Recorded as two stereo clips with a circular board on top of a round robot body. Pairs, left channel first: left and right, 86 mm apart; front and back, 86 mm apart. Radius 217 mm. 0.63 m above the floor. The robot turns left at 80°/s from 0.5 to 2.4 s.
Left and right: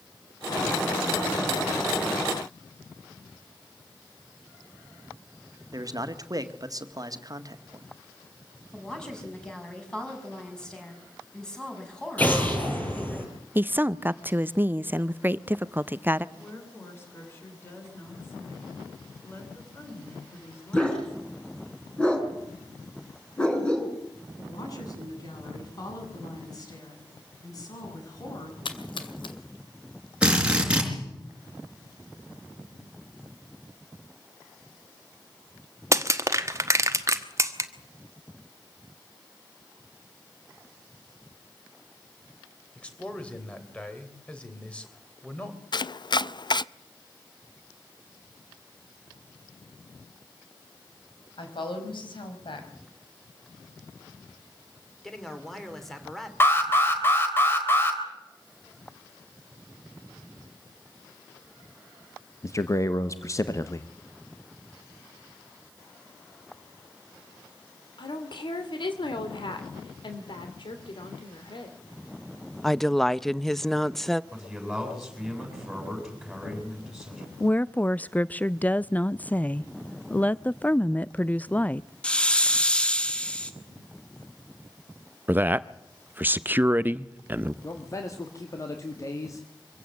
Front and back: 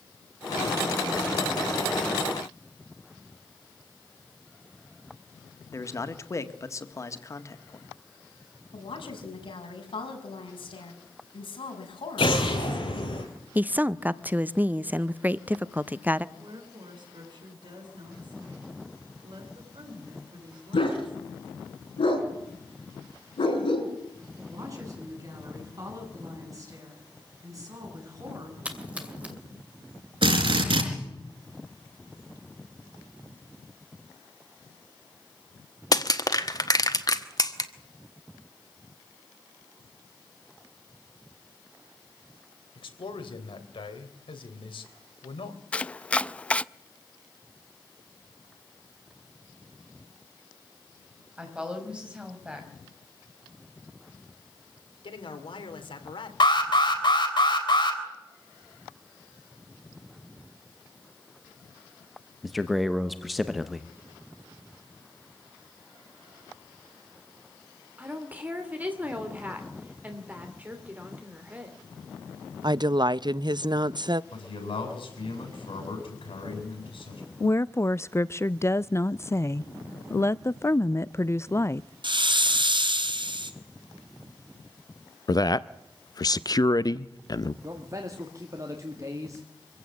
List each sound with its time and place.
5.7 s a man speaking: 50° right, 1.7 m
8.7 s a woman speaking: 10° left, 6 m
12.2 s an explosion: 20° left, 3.5 m
13.6 s a woman speaking: 130° right, 1.0 m
16.4 s a woman speaking: 150° left, 7 m
20.7 s a dog barking: 15° left, 4.5 m
24.4 s a woman speaking: 130° left, 8.5 m
28.6 s a splash: 105° left, 2.5 m
30.2 s a drill: 165° right, 4.5 m
35.9 s crushing: 40° right, 1.5 m
42.8 s a man speaking: 15° left, 3 m
45.7 s chopping: 75° left, 0.6 m
51.4 s a woman speaking: 105° left, 5.5 m
55.0 s a man speaking: 5° left, 3.5 m
56.4 s an alarm: 25° left, 3.5 m
62.4 s a man speaking: 90° left, 1.4 m
68.0 s a woman speaking: 110° left, 2.5 m
72.6 s a woman speaking: 175° left, 0.7 m
74.3 s a man speaking: straight ahead, 8 m
77.4 s a woman speaking: 30° left, 0.6 m
82.0 s a hiss: 165° left, 1.8 m
85.3 s a man speaking: 25° right, 0.7 m
87.6 s a man speaking: 135° left, 2 m